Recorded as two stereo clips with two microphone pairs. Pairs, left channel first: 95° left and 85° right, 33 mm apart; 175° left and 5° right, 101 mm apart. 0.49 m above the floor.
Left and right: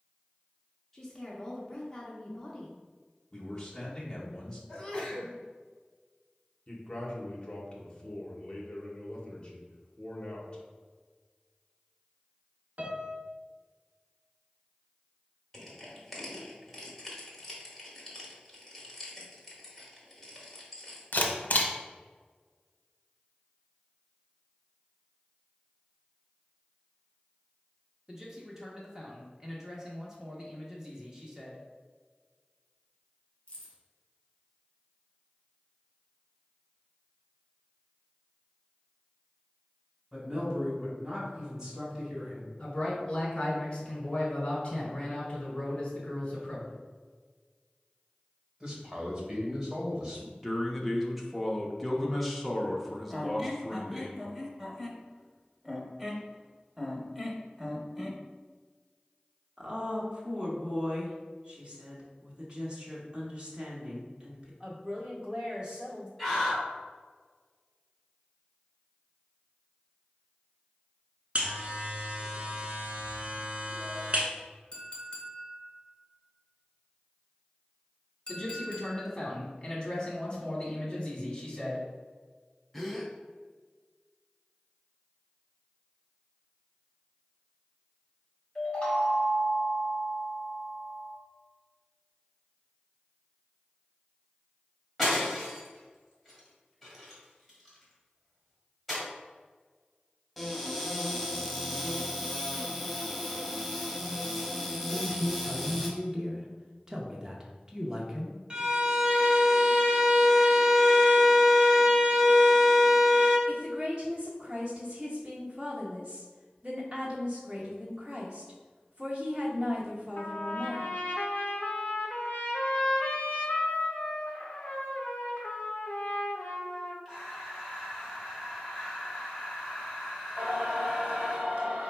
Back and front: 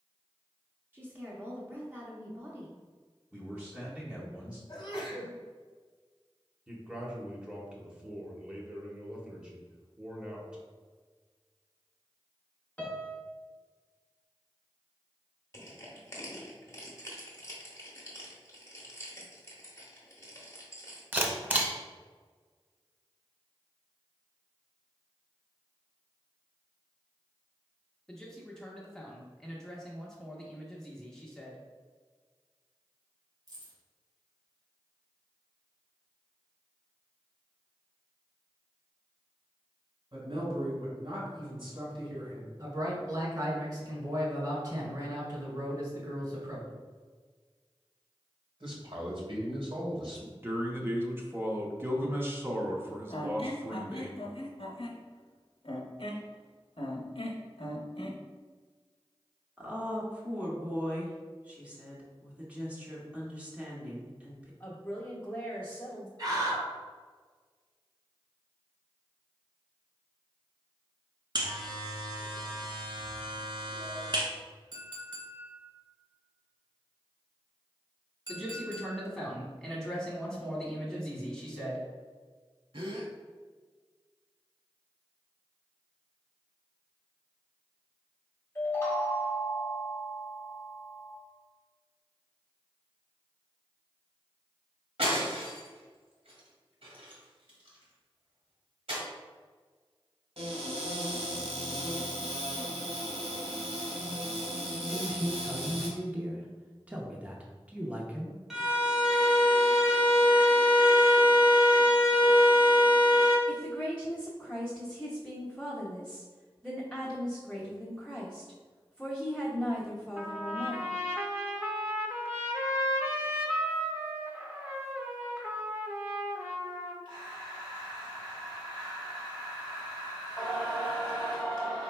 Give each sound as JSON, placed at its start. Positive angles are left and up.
{"t": 0.9, "sound": "a woman speaking", "azimuth_deg": 30, "distance_m": 0.7}
{"t": 3.3, "sound": "a man speaking", "azimuth_deg": 55, "distance_m": 1.0}
{"t": 4.7, "sound": "a sneeze", "azimuth_deg": 165, "distance_m": 1.3}
{"t": 6.7, "sound": "a man speaking", "azimuth_deg": 70, "distance_m": 1.0}
{"t": 12.8, "sound": "a piano", "azimuth_deg": -115, "distance_m": 0.8}
{"t": 15.5, "sound": "crushing", "azimuth_deg": 175, "distance_m": 1.3}
{"t": 21.1, "sound": "a camera shutter", "azimuth_deg": 70, "distance_m": 0.7}
{"t": 28.1, "sound": "a man speaking", "azimuth_deg": -120, "distance_m": 0.9}
{"t": 33.5, "sound": "keys jangling", "azimuth_deg": 35, "distance_m": 1.9}
{"t": 40.1, "sound": "a man speaking", "azimuth_deg": -15, "distance_m": 2.0}
{"t": 42.6, "sound": "a man speaking", "azimuth_deg": 40, "distance_m": 2.0}
{"t": 48.6, "sound": "a man speaking", "azimuth_deg": -15, "distance_m": 1.8}
{"t": 50.3, "sound": "a man speaking", "azimuth_deg": -10, "distance_m": 0.6}
{"t": 53.1, "sound": "a squeak", "azimuth_deg": -165, "distance_m": 0.7}
{"t": 59.6, "sound": "a woman speaking", "azimuth_deg": -75, "distance_m": 1.2}
{"t": 64.6, "sound": "a woman speaking", "azimuth_deg": -130, "distance_m": 1.0}
{"t": 66.2, "sound": "a scream", "azimuth_deg": 10, "distance_m": 1.6}
{"t": 71.3, "sound": "a buzzer", "azimuth_deg": -40, "distance_m": 0.9}
{"t": 74.7, "sound": "a clink", "azimuth_deg": 35, "distance_m": 1.2}
{"t": 78.3, "sound": "a man speaking", "azimuth_deg": 95, "distance_m": 1.3}
{"t": 82.7, "sound": "a gasp", "azimuth_deg": 5, "distance_m": 0.5}
{"t": 88.5, "sound": "a chime", "azimuth_deg": 135, "distance_m": 1.2}
{"t": 95.0, "sound": "breaking glass", "azimuth_deg": 5, "distance_m": 1.6}
{"t": 100.4, "sound": "a cupboard door", "azimuth_deg": 0, "distance_m": 1.2}
{"t": 104.9, "sound": "a man speaking", "azimuth_deg": -65, "distance_m": 0.7}
{"t": 108.5, "sound": "a violin", "azimuth_deg": -95, "distance_m": 0.9}
{"t": 113.5, "sound": "a woman speaking", "azimuth_deg": -115, "distance_m": 1.0}
{"t": 120.2, "sound": "a trumpet", "azimuth_deg": 65, "distance_m": 0.7}
{"t": 127.0, "sound": "breathing", "azimuth_deg": 15, "distance_m": 1.8}
{"t": 130.4, "sound": "singing", "azimuth_deg": -110, "distance_m": 1.4}